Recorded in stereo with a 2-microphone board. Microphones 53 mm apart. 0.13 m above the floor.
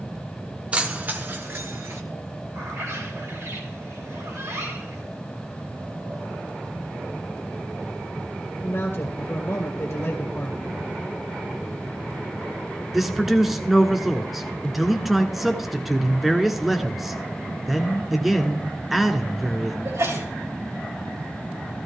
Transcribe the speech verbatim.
Mounted. For a moment, they delayed departure. This produced no results until he tried substituting various letters, then again adding various.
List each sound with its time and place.
0.7 s keys jangling: 25° right (ahead or behind), 1.0 m; by 2.0 s 55° right (ahead or behind), 1.6 m
2.5 s a bird: 80° right, 4 m
8.6 s a man speaking: 50° left (ahead or behind), 2 m
12.9 s a man speaking: 5° right (ahead or behind), 1.4 m
19.8 s a sneeze: 75° right (ahead or behind), 6.5 m